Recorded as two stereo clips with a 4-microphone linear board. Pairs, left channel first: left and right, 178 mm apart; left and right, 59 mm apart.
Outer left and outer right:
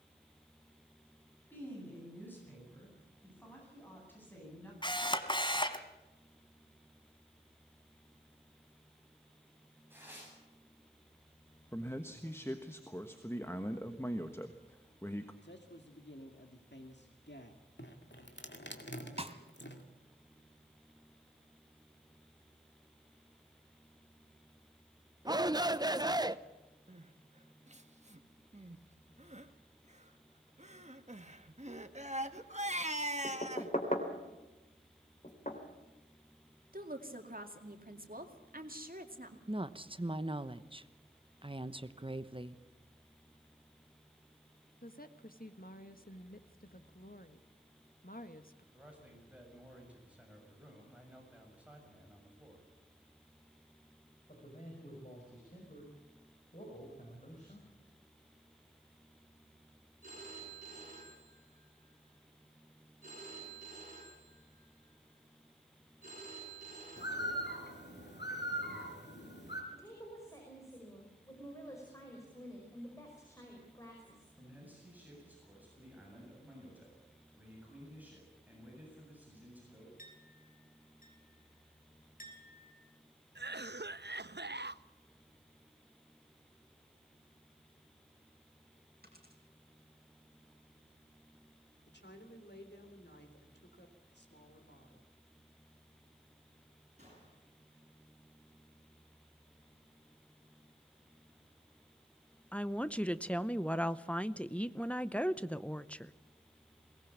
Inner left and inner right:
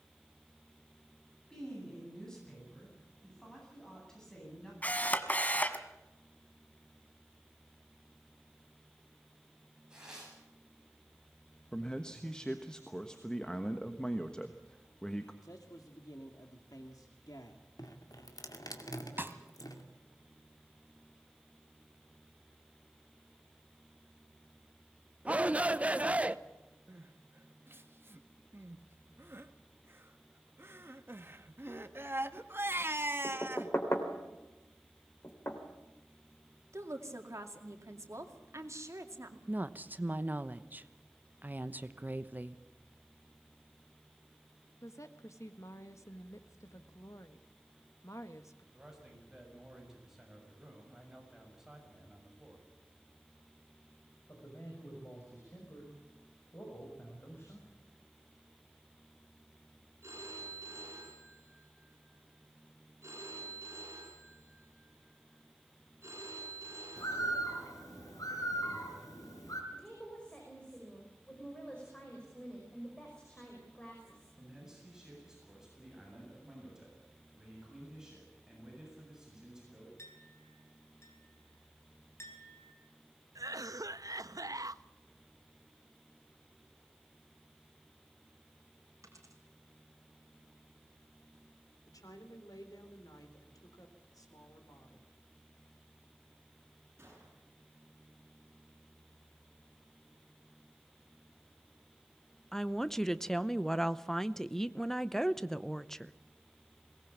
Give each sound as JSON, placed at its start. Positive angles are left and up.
{"t": 1.5, "sound": "a woman speaking", "side_deg": 10, "distance_m": 10.0}
{"t": 4.8, "sound": "a camera shutter", "side_deg": 25, "distance_m": 1.4}
{"t": 9.9, "sound": "tearing paper", "side_deg": -10, "distance_m": 9.0}
{"t": 11.7, "sound": "a man speaking", "side_deg": 15, "distance_m": 1.3}
{"t": 15.4, "sound": "a man speaking", "side_deg": 85, "distance_m": 1.9}
{"t": 17.8, "sound": "dripping", "side_deg": 85, "distance_m": 2.0}
{"t": 19.2, "sound": "a snare drum", "side_deg": -35, "distance_m": 1.4}
{"t": 25.2, "sound": "a shout", "side_deg": -20, "distance_m": 0.8}
{"t": 26.9, "sound": "crying", "side_deg": -40, "distance_m": 1.3}
{"t": 33.2, "sound": "knocking", "side_deg": 45, "distance_m": 3.5}
{"t": 36.7, "sound": "a woman speaking", "side_deg": -55, "distance_m": 2.5}
{"t": 39.5, "sound": "a woman speaking", "side_deg": -30, "distance_m": 0.9}
{"t": 44.8, "sound": "a woman speaking", "side_deg": 55, "distance_m": 1.5}
{"t": 48.7, "sound": "a man speaking", "side_deg": -5, "distance_m": 6.5}
{"t": 54.3, "sound": "a man speaking", "side_deg": 40, "distance_m": 5.5}
{"t": 60.0, "sound": "a phone ringing", "side_deg": -45, "distance_m": 8.0}
{"t": 67.0, "sound": "a bird", "side_deg": 75, "distance_m": 5.5}
{"t": 69.7, "sound": "a woman speaking", "side_deg": 15, "distance_m": 5.0}
{"t": 74.4, "sound": "a man speaking", "side_deg": -10, "distance_m": 7.5}
{"t": 80.0, "sound": "a clink", "side_deg": 50, "distance_m": 5.5}
{"t": 83.3, "sound": "a cough", "side_deg": -75, "distance_m": 0.7}
{"t": 89.0, "sound": "a dropped coin", "side_deg": -60, "distance_m": 3.5}
{"t": 91.9, "sound": "a woman speaking", "side_deg": 80, "distance_m": 3.5}
{"t": 97.0, "sound": "a gunshot", "side_deg": -40, "distance_m": 10.0}
{"t": 102.5, "sound": "a woman speaking", "side_deg": 5, "distance_m": 0.7}